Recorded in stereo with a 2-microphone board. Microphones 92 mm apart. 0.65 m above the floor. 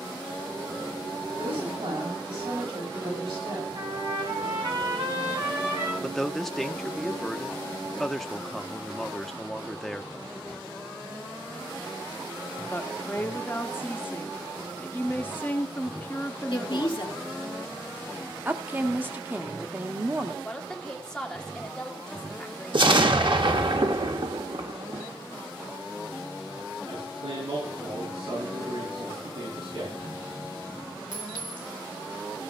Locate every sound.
1.4 s a woman speaking: 75° right (ahead or behind), 4.5 m
3.8 s a trumpet: 50° right (ahead or behind), 5 m
6.0 s a man speaking: centre (ahead or behind), 0.7 m
12.7 s a woman speaking: 20° left (ahead or behind), 0.8 m
16.5 s a woman speaking: 60° left (ahead or behind), 1.2 m
18.4 s a woman speaking: 20° right (ahead or behind), 0.9 m
20.4 s a woman speaking: 5° left (ahead or behind), 1.5 m
22.7 s an explosion: 60° right (ahead or behind), 0.9 m
26.9 s a man speaking: 80° right, 5.5 m
31.1 s a clink: 60° right (ahead or behind), 4.5 m